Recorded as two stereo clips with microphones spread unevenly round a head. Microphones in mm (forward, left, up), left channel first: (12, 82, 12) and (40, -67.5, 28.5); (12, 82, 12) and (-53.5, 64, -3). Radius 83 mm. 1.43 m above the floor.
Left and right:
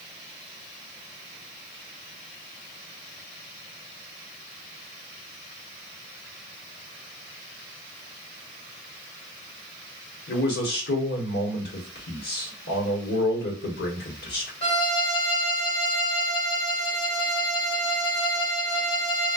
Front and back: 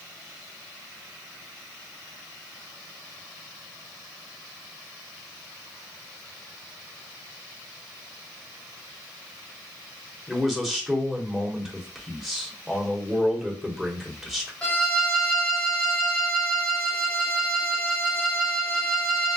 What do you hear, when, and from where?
10.3 s a man speaking: 110° left, 1.3 m
14.6 s a violin: 65° left, 1.3 m